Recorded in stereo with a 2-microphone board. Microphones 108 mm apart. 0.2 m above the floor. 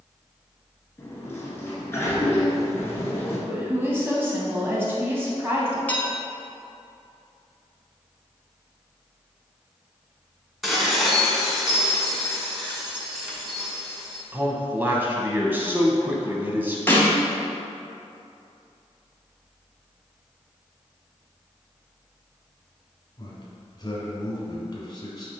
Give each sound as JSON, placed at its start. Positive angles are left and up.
{"t": 1.0, "sound": "a sliding door", "side_deg": 20, "distance_m": 1.7}
{"t": 3.5, "sound": "a woman speaking", "side_deg": -20, "distance_m": 1.4}
{"t": 5.9, "sound": "dishes clattering", "side_deg": 15, "distance_m": 1.0}
{"t": 10.6, "sound": "dishes clattering", "side_deg": 0, "distance_m": 1.3}
{"t": 14.3, "sound": "a man speaking", "side_deg": -20, "distance_m": 1.0}
{"t": 16.9, "sound": "a snare drum", "side_deg": 20, "distance_m": 1.4}
{"t": 23.2, "sound": "a man speaking", "side_deg": 40, "distance_m": 2.0}